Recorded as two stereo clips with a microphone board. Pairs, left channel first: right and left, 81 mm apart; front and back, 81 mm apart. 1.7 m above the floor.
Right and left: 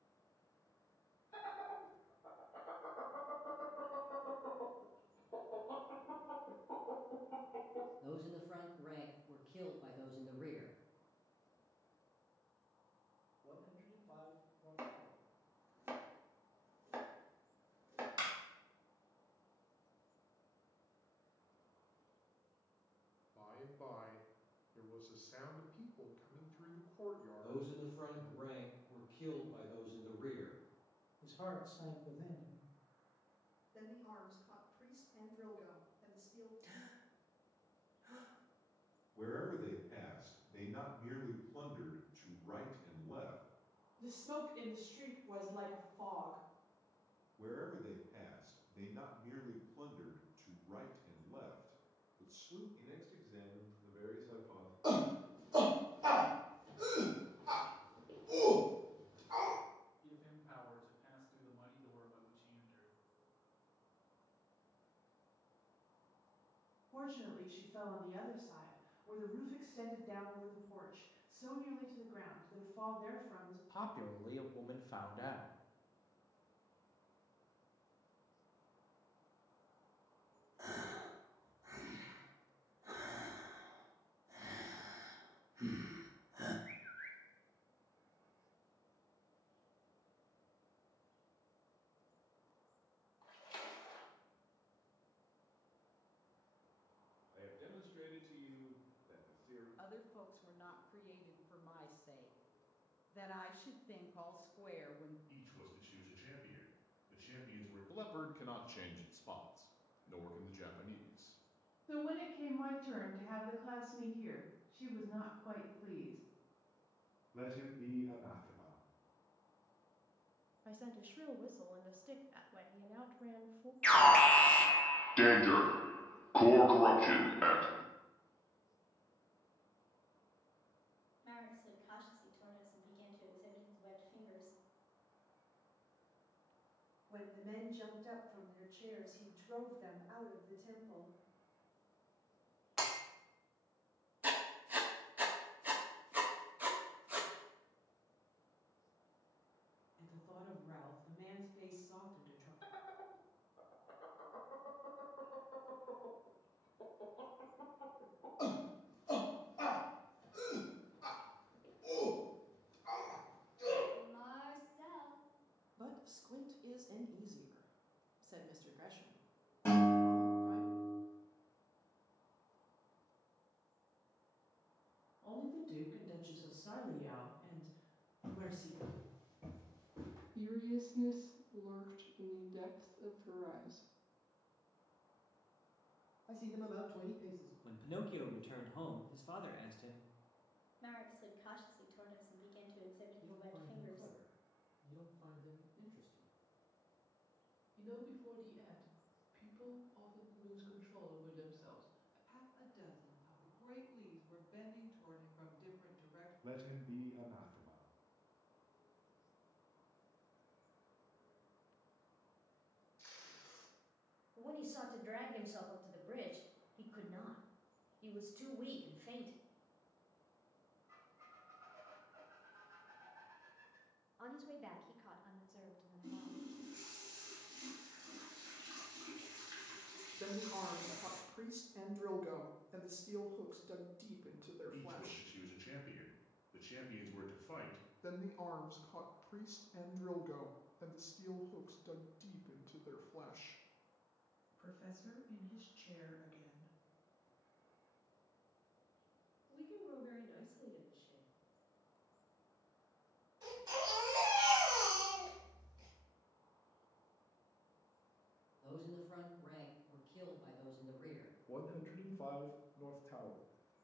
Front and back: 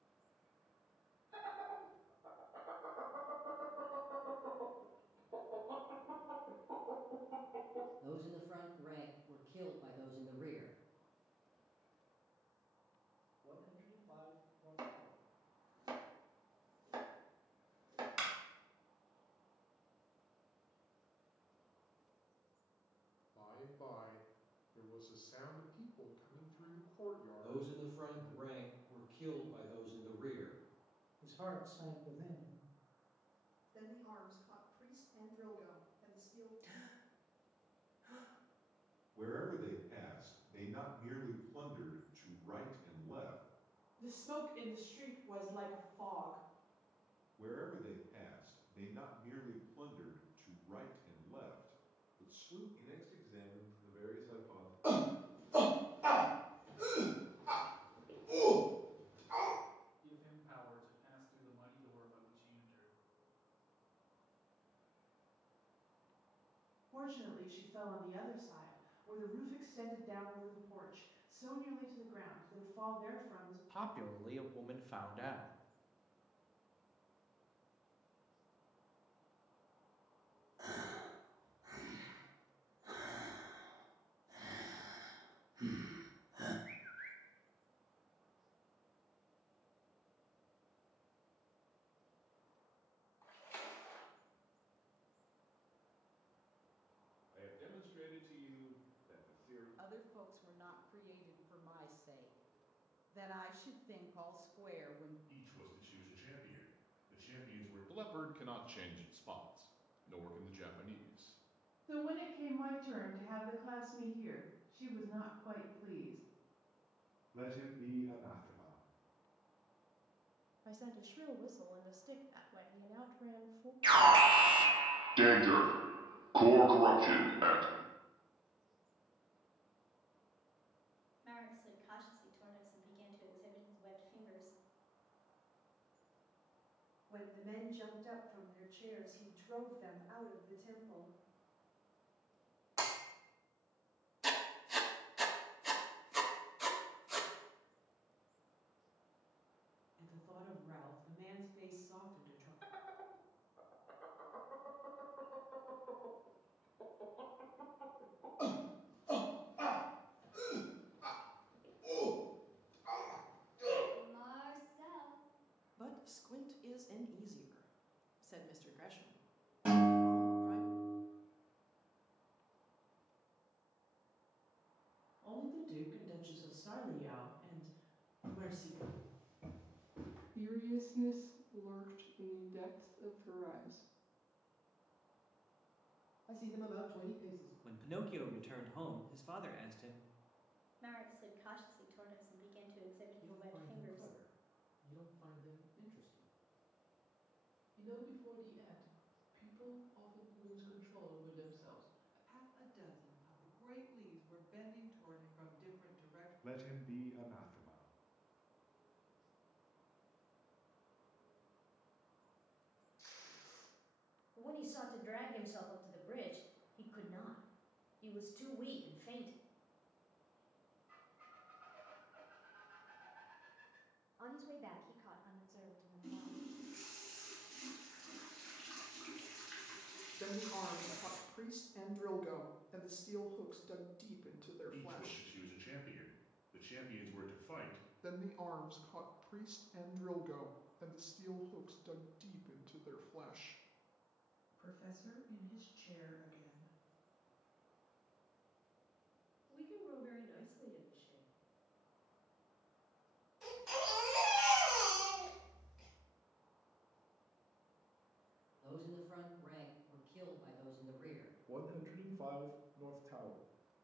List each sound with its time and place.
1.3 s laughter: 145° right, 1.5 m
8.0 s a man speaking: 170° left, 0.6 m
13.4 s a man speaking: 155° right, 2.0 m
14.8 s chopping: 150° left, 0.8 m
18.2 s a clap: 100° left, 1.6 m
23.4 s a man speaking: 20° right, 0.7 m
27.4 s a man speaking: 115° right, 1.6 m
31.2 s a man speaking: 130° right, 1.2 m
33.7 s a woman speaking: straight behind, 1.9 m
36.6 s a gasp: 130° left, 0.7 m
39.1 s a man speaking: 135° right, 2 m
44.0 s a woman speaking: 120° left, 1.5 m
47.4 s a man speaking: 120° left, 0.7 m
52.8 s a man speaking: 130° left, 1.2 m
54.8 s a shout: 115° left, 1.3 m
60.0 s a man speaking: 170° right, 1.2 m
66.9 s a woman speaking: 145° right, 1.5 m
73.7 s a man speaking: 85° right, 0.5 m
80.6 s a gasp: 140° left, 0.5 m
86.7 s a bird: 85° right, 0.6 m
93.2 s a splash: 60° right, 0.8 m
97.3 s a man speaking: 120° left, 1.7 m
99.8 s a woman speaking: 145° right, 0.6 m
105.3 s a man speaking: 140° right, 2 m
107.9 s a man speaking: 115° right, 0.6 m
111.9 s a woman speaking: 155° right, 0.9 m
117.3 s a man speaking: 175° left, 1.0 m
120.7 s a woman speaking: 155° left, 0.6 m
123.8 s an alarm: 165° right, 0.5 m
131.2 s a woman speaking: 90° right, 1.4 m
137.1 s a woman speaking: 140° left, 1.9 m
142.8 s breaking glass: 170° left, 1.4 m
144.2 s writing: 90° left, 0.5 m
150.0 s a woman speaking: 130° right, 1.4 m
152.6 s laughter: 75° right, 1.1 m
158.4 s a shout: 65° right, 1.2 m
163.9 s a woman speaking: 160° right, 1.3 m
165.8 s a woman speaking: 90° left, 0.6 m
169.7 s a guitar: 130° right, 1.8 m
175.2 s a woman speaking: 125° right, 1.2 m
178.2 s footsteps: 170° left, 1.8 m; by 180.2 s 115° left, 2 m
180.3 s a woman speaking: 120° left, 0.7 m
186.3 s a man speaking: 40° right, 0.7 m
187.6 s a man speaking: 85° right, 0.6 m
190.8 s a woman speaking: 110° right, 0.8 m
193.2 s a man speaking: 95° left, 0.9 m
197.8 s a woman speaking: 170° left, 1.6 m
202.3 s a woman speaking: 105° right, 1.4 m
206.4 s a man speaking: 85° left, 0.6 m
213.0 s tape being pulled: 40° right, 0.9 m
214.4 s a woman speaking: 45° left, 0.7 m
220.9 s a squeak: 120° left, 0.7 m
224.2 s a woman speaking: 165° left, 0.7 m
226.0 s a running tap: 85° left, 1.2 m
230.2 s a woman speaking: 60° left, 0.6 m
234.7 s a man speaking: 65° right, 0.9 m
238.0 s a woman speaking: 110° right, 0.5 m
244.5 s a woman speaking: 30° right, 1.3 m
249.5 s a woman speaking: 70° right, 1.1 m
253.4 s a baby crying: 95° left, 1.3 m
258.6 s a man speaking: 115° right, 1.9 m
261.5 s a man speaking: 140° right, 0.7 m